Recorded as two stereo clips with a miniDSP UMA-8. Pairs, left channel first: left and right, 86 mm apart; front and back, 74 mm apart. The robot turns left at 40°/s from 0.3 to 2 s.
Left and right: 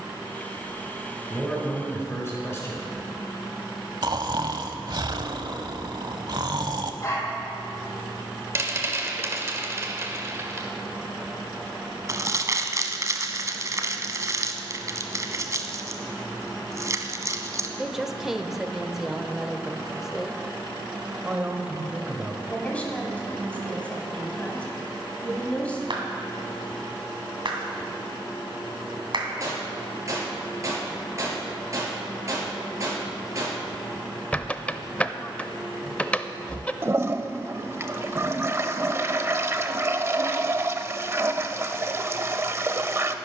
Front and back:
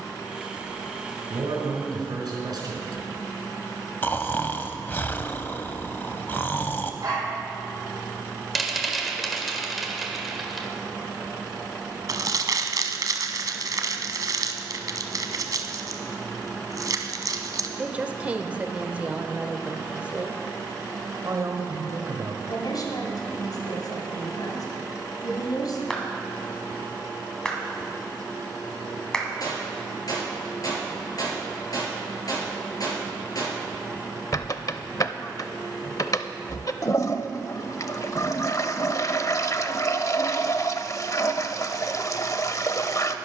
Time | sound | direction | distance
1.3 | a man speaking | straight behind | 4 m
4.0 | snoring | 60° right | 0.8 m
7.0 | a dog barking | 140° left | 5 m
8.6 | a rattle | 90° right | 1.4 m
12.1 | crumpling | 145° right | 1.0 m
17.8 | a woman speaking | 165° right | 0.8 m
21.1 | a man speaking | 155° right | 1.6 m
22.5 | a woman speaking | 15° left | 2 m
25.9 | a clap | 80° right | 2 m
29.4 | a gunshot | 35° right | 4.5 m
34.3 | a squeak | 20° left | 0.5 m
36.8 | a toilet flushing | 35° right | 0.6 m